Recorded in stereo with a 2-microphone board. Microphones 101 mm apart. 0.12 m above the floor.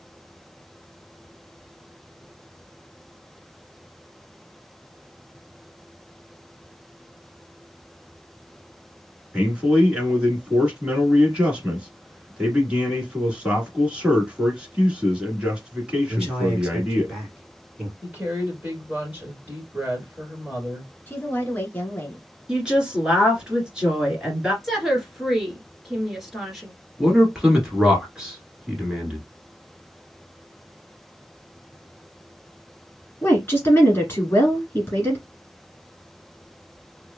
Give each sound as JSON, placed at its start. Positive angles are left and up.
{"t": 9.3, "sound": "a man speaking", "side_deg": -10, "distance_m": 1.7}
{"t": 16.1, "sound": "a man speaking", "side_deg": -5, "distance_m": 2.0}
{"t": 18.0, "sound": "a woman speaking", "side_deg": -15, "distance_m": 1.7}
{"t": 21.1, "sound": "a woman speaking", "side_deg": 20, "distance_m": 1.1}
{"t": 22.5, "sound": "a woman speaking", "side_deg": -10, "distance_m": 2.0}
{"t": 24.6, "sound": "a woman speaking", "side_deg": 0, "distance_m": 1.5}
{"t": 27.0, "sound": "a man speaking", "side_deg": -5, "distance_m": 1.6}
{"t": 33.2, "sound": "a woman speaking", "side_deg": 25, "distance_m": 1.6}